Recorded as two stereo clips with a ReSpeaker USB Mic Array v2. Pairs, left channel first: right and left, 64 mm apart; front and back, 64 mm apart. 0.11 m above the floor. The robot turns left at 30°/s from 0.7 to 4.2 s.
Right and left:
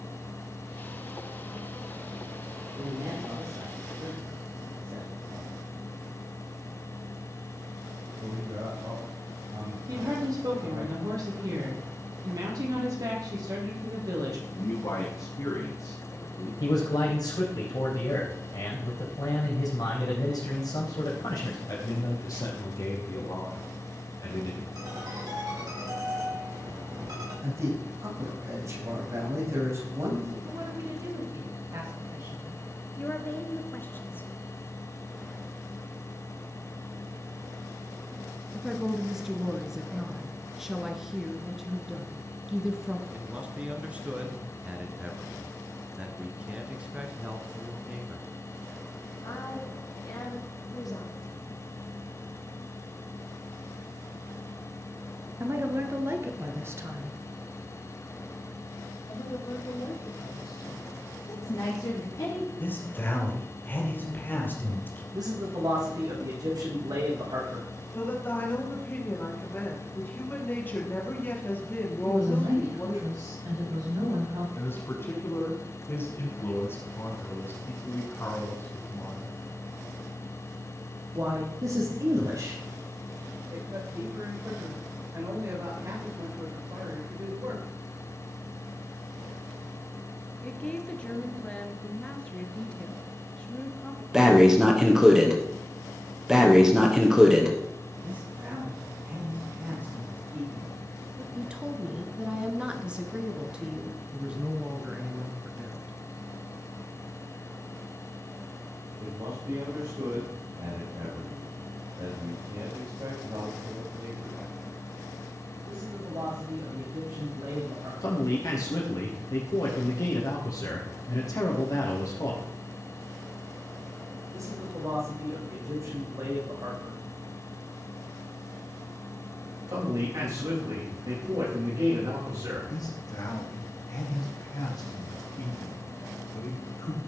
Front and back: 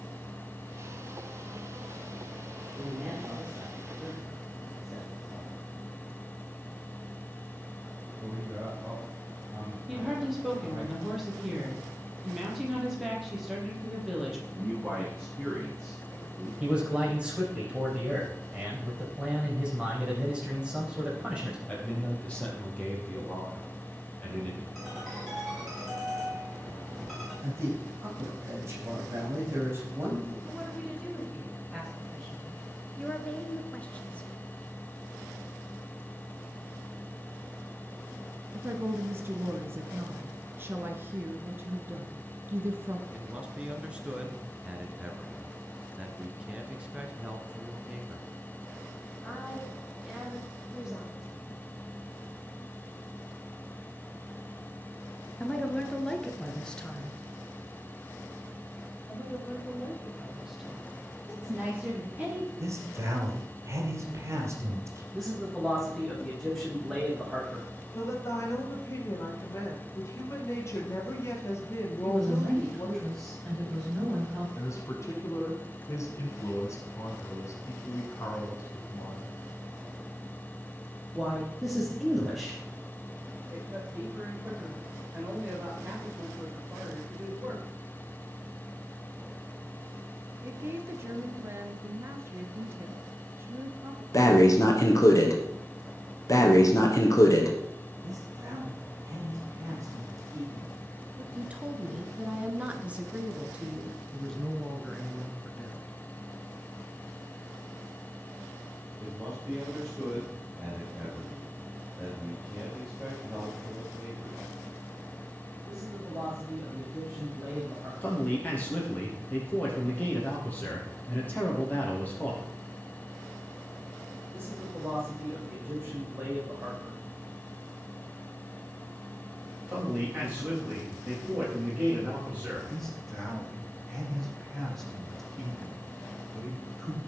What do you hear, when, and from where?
2.7 s a man speaking: 135° left, 2.5 m; by 5.5 s 90° left, 2.5 m
8.2 s a man speaking: 125° left, 8.5 m
9.9 s a woman speaking: 95° left, 4 m
14.5 s a man speaking: 100° right, 3.5 m
16.6 s a man speaking: 105° right, 5 m
21.7 s a man speaking: 65° right, 4.5 m
24.8 s a ringtone: 95° left, 7.5 m
27.4 s a man speaking: 130° left, 6 m
30.4 s a woman speaking: 85° left, 9 m
33.0 s a woman speaking: 55° right, 1.4 m
38.5 s a woman speaking: 170° left, 1.7 m
43.1 s a man speaking: 130° left, 1.7 m
49.2 s a woman speaking: 100° right, 4 m
55.4 s a woman speaking: 70° left, 1.6 m
59.1 s a woman speaking: 95° right, 4 m
61.3 s a woman speaking: 120° right, 4 m
62.6 s a man speaking: 145° right, 3 m
65.1 s a man speaking: 90° left, 5.5 m
67.9 s a woman speaking: 35° right, 3 m
72.0 s a woman speaking: 90° left, 8.5 m
74.5 s a man speaking: 40° right, 5 m
81.2 s a man speaking: 90° left, 2.5 m
83.5 s a man speaking: 125° left, 7 m
90.4 s a woman speaking: 155° right, 1.6 m
94.1 s breathing: 10° left, 2 m
98.0 s a man speaking: 135° left, 4 m
101.3 s a woman speaking: 140° left, 1.5 m
104.1 s a man speaking: 60° left, 1.8 m
109.0 s a man speaking: 90° left, 7.5 m
115.7 s a man speaking: 100° left, 6 m
118.0 s a man speaking: 65° right, 4 m
124.3 s a man speaking: 125° left, 7 m
129.7 s a man speaking: 110° left, 7.5 m
132.7 s a man speaking: 85° right, 4.5 m